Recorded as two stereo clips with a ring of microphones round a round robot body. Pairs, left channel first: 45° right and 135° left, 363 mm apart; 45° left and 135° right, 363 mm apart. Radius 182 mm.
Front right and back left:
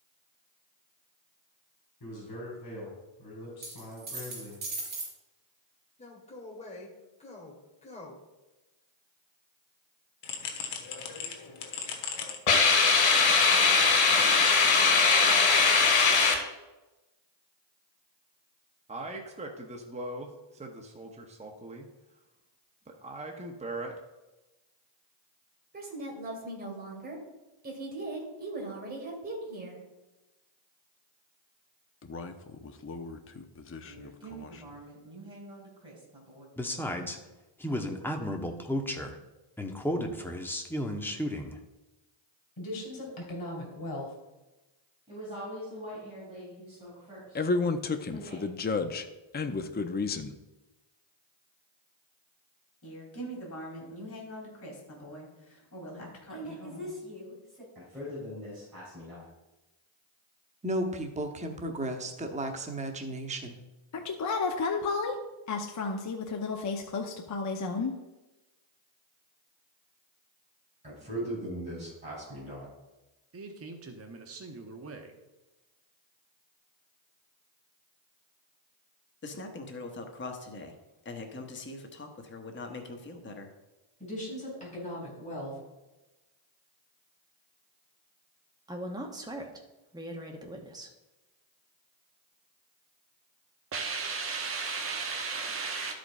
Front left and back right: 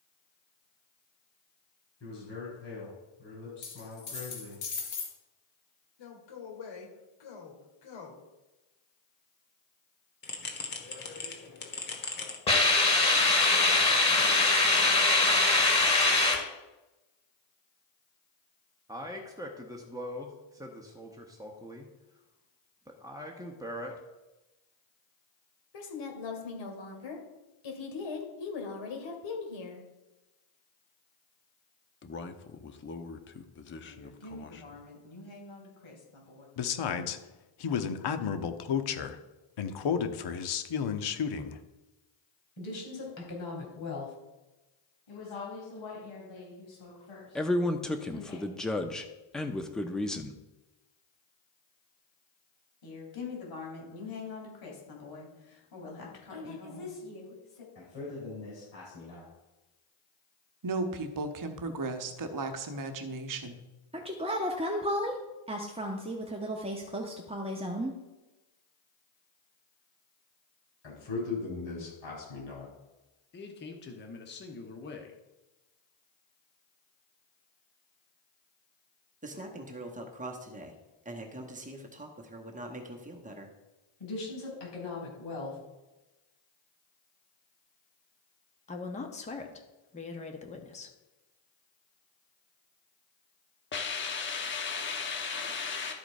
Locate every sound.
2.0 s a man speaking: 10° right, 3 m
3.6 s a dropped coin: 70° left, 3.5 m
6.0 s a man speaking: 30° left, 2.5 m
10.2 s a bell: 20° right, 1.4 m
12.5 s a hiss: 30° right, 2 m
18.9 s a man speaking: 165° left, 0.8 m
25.7 s a woman speaking: 70° left, 2 m
32.0 s a man speaking: 5° right, 0.7 m
33.9 s a woman speaking: 55° left, 4 m
36.6 s a man speaking: 40° left, 0.9 m
42.6 s a woman speaking: 5° right, 3 m
45.1 s a woman speaking: 60° left, 4.5 m
47.4 s a man speaking: 40° right, 0.5 m
52.8 s a woman speaking: 10° left, 3.5 m
56.3 s a woman speaking: 45° left, 5.5 m
57.8 s a man speaking: 50° left, 4 m
60.6 s a woman speaking: 155° right, 0.9 m
63.9 s a woman speaking: 65° right, 0.7 m
70.8 s a man speaking: 60° left, 5 m
73.3 s a man speaking: 95° left, 1.1 m
79.2 s a man speaking: 80° right, 1.1 m
84.0 s a woman speaking: 25° left, 4.5 m
88.7 s a woman speaking: 75° left, 1.0 m
93.7 s a hiss: 95° left, 1.2 m